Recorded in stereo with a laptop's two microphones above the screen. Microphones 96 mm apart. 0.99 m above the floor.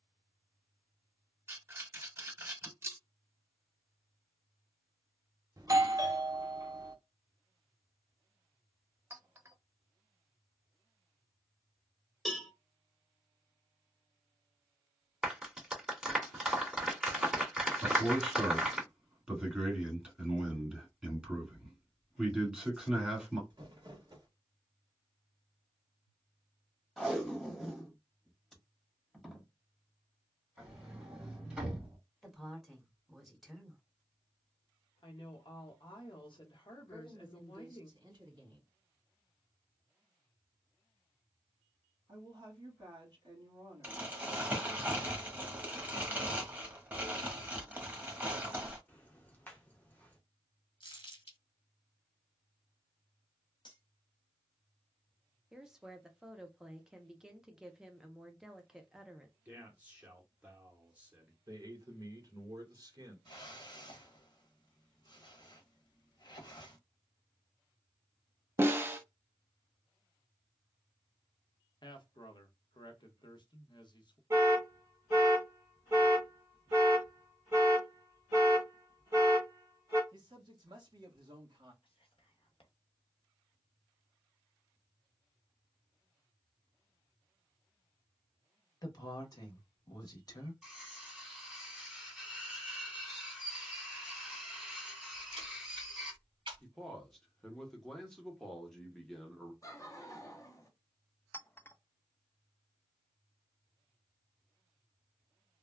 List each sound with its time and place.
1.5 s breathing: 25° right (ahead or behind), 1.9 m
5.6 s a doorbell: 40° right (ahead or behind), 0.7 m
9.1 s a clink: 30° right (ahead or behind), 0.6 m
12.2 s a cowbell: centre (ahead or behind), 1.6 m
15.2 s a clap: 10° right (ahead or behind), 2 m
17.8 s a man speaking: 10° right (ahead or behind), 2 m
23.5 s crumpling: 50° right (ahead or behind), 1.5 m
27.0 s tape being pulled: centre (ahead or behind), 1.5 m
30.6 s a sliding door: 10° right (ahead or behind), 2 m
32.2 s a woman speaking: centre (ahead or behind), 1.5 m
35.0 s a woman speaking: 55° left (ahead or behind), 1.2 m
36.9 s a woman speaking: 50° right (ahead or behind), 2 m
42.1 s a woman speaking: 55° right (ahead or behind), 1.7 m
43.8 s crumpling: 15° right (ahead or behind), 1.1 m
48.9 s ticking: 15° left (ahead or behind), 0.9 m
50.8 s crumpling: 60° left (ahead or behind), 1.6 m
53.6 s cutlery clinking: 55° left (ahead or behind), 0.6 m
55.5 s a woman speaking: 5° right (ahead or behind), 0.6 m
59.5 s a man speaking: 15° right (ahead or behind), 0.8 m
61.5 s a man speaking: 40° right (ahead or behind), 1.4 m
63.2 s a whoosh: 50° left (ahead or behind), 1.0 m
68.6 s a snare drum: 25° right (ahead or behind), 0.6 m
71.8 s a man speaking: 50° left (ahead or behind), 0.9 m
74.3 s an alarm: 30° right (ahead or behind), 1.6 m
80.1 s a man speaking: 50° right (ahead or behind), 1.5 m
81.8 s whispering: 70° left (ahead or behind), 1.1 m
88.8 s a woman speaking: 45° left (ahead or behind), 1.0 m
90.6 s cutlery clinking: 5° right (ahead or behind), 1.8 m
95.1 s a splash: 60° right (ahead or behind), 1.4 m
96.6 s a man speaking: 5° left (ahead or behind), 0.8 m
99.6 s laughter: 35° left (ahead or behind), 0.8 m
101.3 s a clink: 20° left (ahead or behind), 0.5 m